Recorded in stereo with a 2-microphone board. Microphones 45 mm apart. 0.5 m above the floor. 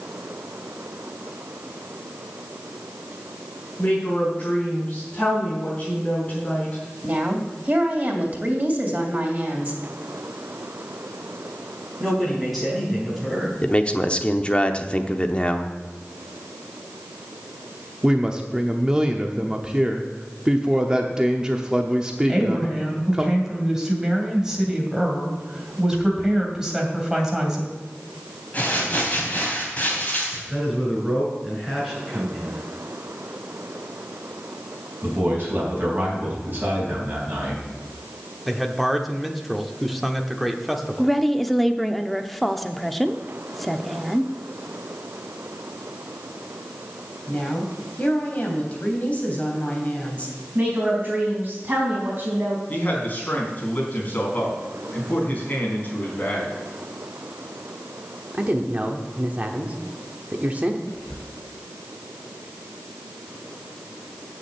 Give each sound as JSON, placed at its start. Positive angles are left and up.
{"t": 3.8, "sound": "a woman speaking", "side_deg": 20, "distance_m": 4.0}
{"t": 7.0, "sound": "a woman speaking", "side_deg": -45, "distance_m": 2.5}
{"t": 12.0, "sound": "a man speaking", "side_deg": 0, "distance_m": 4.5}
{"t": 13.6, "sound": "a man speaking", "side_deg": 25, "distance_m": 0.8}
{"t": 18.0, "sound": "a woman speaking", "side_deg": -20, "distance_m": 0.9}
{"t": 22.3, "sound": "a woman speaking", "side_deg": -15, "distance_m": 2.5}
{"t": 28.5, "sound": "crumpling", "side_deg": 30, "distance_m": 3.5}
{"t": 30.5, "sound": "a man speaking", "side_deg": -5, "distance_m": 5.0}
{"t": 35.0, "sound": "a man speaking", "side_deg": -45, "distance_m": 4.0}
{"t": 38.5, "sound": "a man speaking", "side_deg": -5, "distance_m": 1.0}
{"t": 41.0, "sound": "a woman speaking", "side_deg": 0, "distance_m": 0.7}
{"t": 47.3, "sound": "a woman speaking", "side_deg": 30, "distance_m": 3.0}
{"t": 50.5, "sound": "a woman speaking", "side_deg": -45, "distance_m": 3.5}
{"t": 52.7, "sound": "a man speaking", "side_deg": 35, "distance_m": 4.0}
{"t": 58.3, "sound": "a man speaking", "side_deg": -40, "distance_m": 1.1}
{"t": 60.9, "sound": "whispering", "side_deg": 75, "distance_m": 3.5}